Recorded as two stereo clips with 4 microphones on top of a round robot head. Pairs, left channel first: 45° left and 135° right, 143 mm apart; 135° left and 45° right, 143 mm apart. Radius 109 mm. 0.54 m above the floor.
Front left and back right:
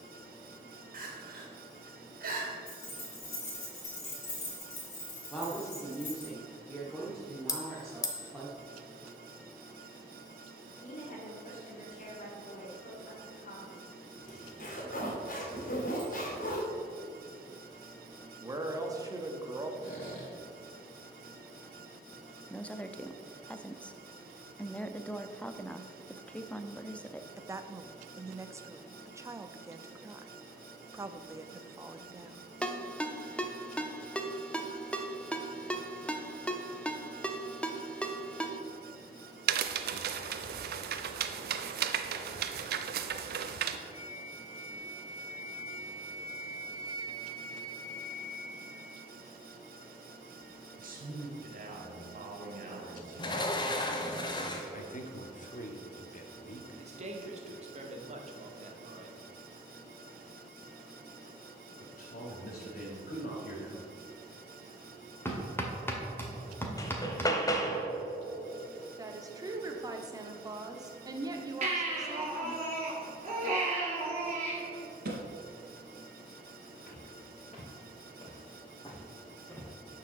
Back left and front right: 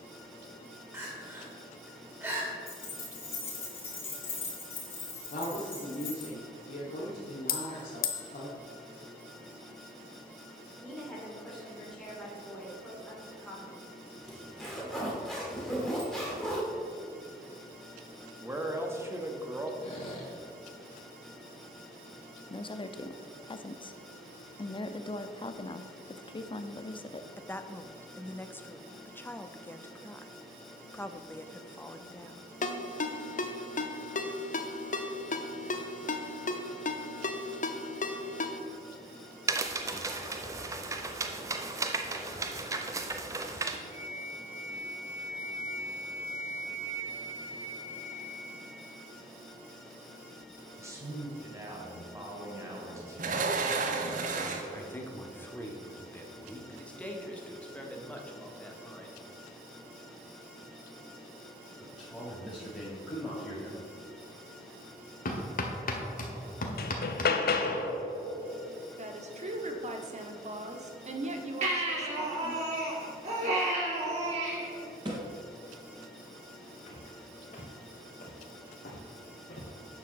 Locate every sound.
0.9 s crying: 120° right, 2.5 m
2.7 s keys jangling: 80° left, 3.5 m
5.3 s a woman speaking: 135° left, 1.6 m
7.5 s a bell: 115° left, 1.1 m
10.8 s a woman speaking: 50° left, 2 m
14.2 s a zipper: 45° left, 2.5 m
18.4 s a man speaking: 100° right, 1.4 m
19.8 s a squeak: 80° left, 3 m
22.5 s a woman speaking: 120° left, 0.7 m
27.4 s a woman speaking: 170° right, 0.7 m
32.6 s a ringtone: 130° left, 0.9 m
39.5 s a crack: 115° right, 0.5 m
43.9 s a flute: 20° left, 1.1 m
50.8 s a man speaking: 115° right, 3 m
53.2 s a sliding door: 15° right, 0.6 m
54.7 s a man speaking: 60° left, 1.4 m
56.8 s a man speaking: 150° right, 1.7 m
61.8 s a man speaking: 45° left, 2.5 m
65.2 s hammering: 120° left, 1.8 m
66.8 s hammering: 115° left, 0.8 m
69.0 s a woman speaking: 70° right, 1.2 m
71.6 s a baby crying: 90° right, 3.5 m
75.0 s a thud: 110° right, 1.8 m
76.9 s footsteps: 80° left, 3.5 m; by 79.8 s 130° left, 2.5 m